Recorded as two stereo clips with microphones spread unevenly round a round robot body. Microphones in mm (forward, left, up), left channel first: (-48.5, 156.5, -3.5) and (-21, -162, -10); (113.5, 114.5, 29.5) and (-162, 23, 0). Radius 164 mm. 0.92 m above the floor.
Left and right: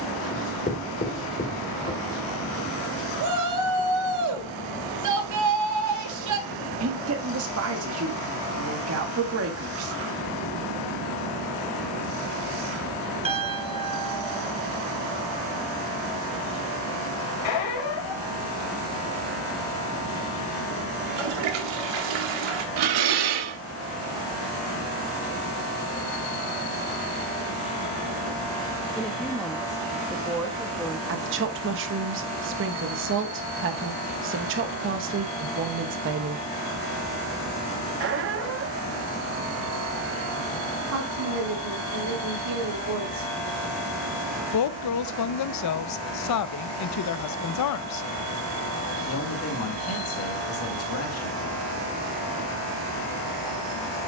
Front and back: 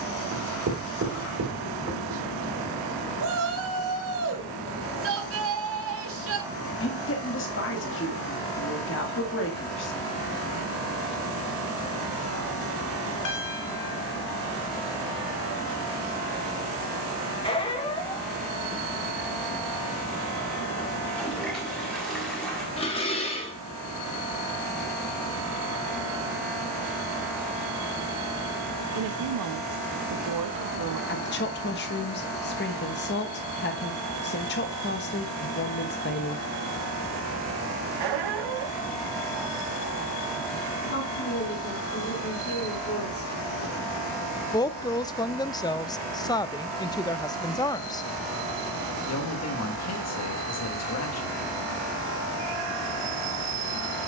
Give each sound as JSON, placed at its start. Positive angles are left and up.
{"t": 0.3, "sound": "writing", "azimuth_deg": 160, "distance_m": 3.0}
{"t": 3.2, "sound": "a shout", "azimuth_deg": -115, "distance_m": 2.5}
{"t": 6.5, "sound": "a woman speaking", "azimuth_deg": -40, "distance_m": 1.6}
{"t": 13.2, "sound": "a piano", "azimuth_deg": -10, "distance_m": 2.0}
{"t": 17.4, "sound": "a squeak", "azimuth_deg": 90, "distance_m": 1.6}
{"t": 21.0, "sound": "a toilet flushing", "azimuth_deg": -70, "distance_m": 1.5}
{"t": 22.8, "sound": "dishes clattering", "azimuth_deg": -55, "distance_m": 1.0}
{"t": 28.9, "sound": "a woman speaking", "azimuth_deg": -175, "distance_m": 0.8}
{"t": 31.1, "sound": "a woman speaking", "azimuth_deg": -40, "distance_m": 1.0}
{"t": 38.0, "sound": "a squeak", "azimuth_deg": -140, "distance_m": 0.8}
{"t": 40.9, "sound": "a woman speaking", "azimuth_deg": -45, "distance_m": 2.5}
{"t": 44.5, "sound": "a woman speaking", "azimuth_deg": 100, "distance_m": 0.5}
{"t": 49.1, "sound": "a man speaking", "azimuth_deg": 50, "distance_m": 1.9}